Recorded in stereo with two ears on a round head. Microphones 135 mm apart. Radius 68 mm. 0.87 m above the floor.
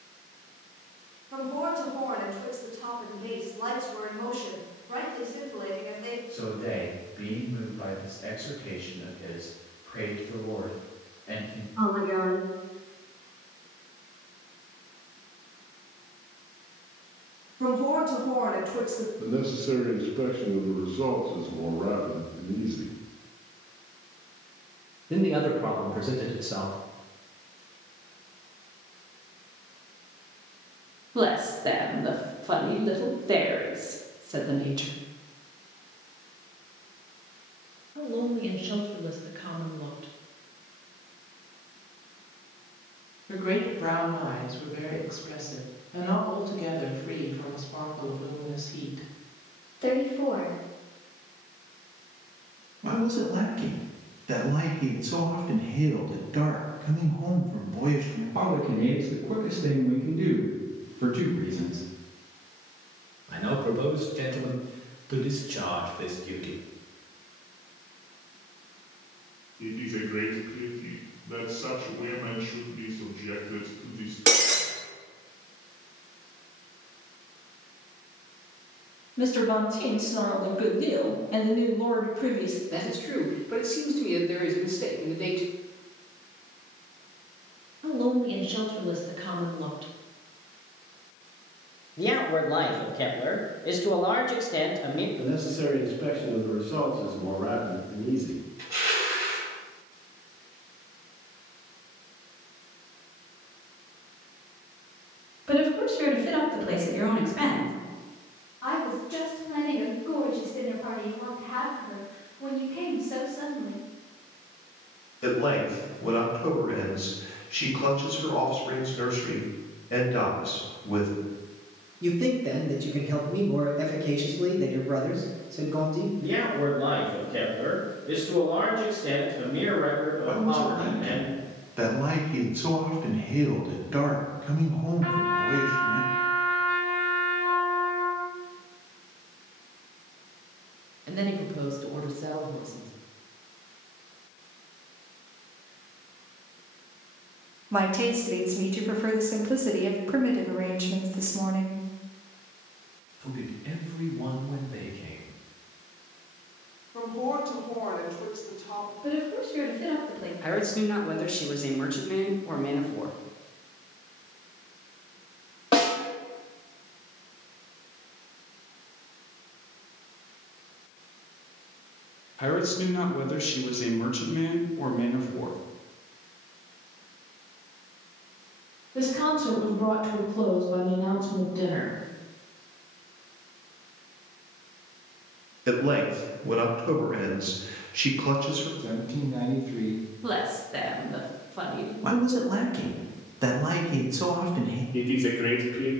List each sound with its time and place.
1.3 s a woman speaking: 35° right (ahead or behind), 1.3 m
6.3 s a man speaking: 15° left (ahead or behind), 1.7 m
11.8 s a woman speaking: 5° left (ahead or behind), 1.6 m
17.6 s a woman speaking: 65° right (ahead or behind), 1.7 m
19.2 s a man speaking: 30° right (ahead or behind), 0.8 m
25.1 s a man speaking: 5° right (ahead or behind), 0.6 m
31.1 s a woman speaking: 25° right (ahead or behind), 0.7 m
38.0 s a woman speaking: 55° right (ahead or behind), 0.9 m
43.3 s a woman speaking: 50° left (ahead or behind), 1.5 m
49.8 s a woman speaking: 35° left (ahead or behind), 1.1 m
52.8 s a man speaking: 55° right (ahead or behind), 1.2 m
58.4 s a man speaking: 55° right (ahead or behind), 0.9 m
63.3 s a man speaking: 60° right (ahead or behind), 0.8 m
69.6 s a woman speaking: 10° right (ahead or behind), 1.6 m
74.3 s breaking glass: 55° right (ahead or behind), 1.3 m
79.2 s a woman speaking: 50° left (ahead or behind), 1.4 m
82.7 s a man speaking: 10° left (ahead or behind), 1.9 m
87.8 s a woman speaking: 35° right (ahead or behind), 1.1 m
92.0 s a man speaking: 25° left (ahead or behind), 0.6 m
95.2 s a man speaking: 5° right (ahead or behind), 1.6 m
98.6 s crushing: 20° right (ahead or behind), 1.5 m
105.5 s a woman speaking: 5° right (ahead or behind), 1.9 m
108.6 s a woman speaking: 20° left (ahead or behind), 1.5 m
115.2 s a man speaking: 45° left (ahead or behind), 1.4 m
122.0 s a man speaking: 20° right (ahead or behind), 0.7 m
126.2 s a man speaking: 30° right (ahead or behind), 1.1 m
130.2 s a man speaking: 15° right (ahead or behind), 0.7 m
135.0 s a trumpet: 60° right (ahead or behind), 1.1 m
141.1 s a woman speaking: 65° right (ahead or behind), 0.8 m
147.7 s a woman speaking: 15° right (ahead or behind), 0.6 m
153.2 s a man speaking: 25° right (ahead or behind), 0.9 m
156.9 s a woman speaking: 35° left (ahead or behind), 1.0 m
159.0 s a woman speaking: 20° right (ahead or behind), 1.0 m
160.4 s a man speaking: 10° left (ahead or behind), 0.6 m
165.7 s a snare drum: 35° left (ahead or behind), 1.6 m
172.4 s a man speaking: 45° left (ahead or behind), 0.6 m
178.9 s a woman speaking: 15° left (ahead or behind), 1.4 m
185.7 s a man speaking: 60° right (ahead or behind), 0.6 m
188.8 s a man speaking: 15° right (ahead or behind), 0.6 m
190.2 s a woman speaking: 5° right (ahead or behind), 1.0 m
192.0 s a man speaking: 20° right (ahead or behind), 0.7 m
194.9 s a woman speaking: 45° left (ahead or behind), 1.8 m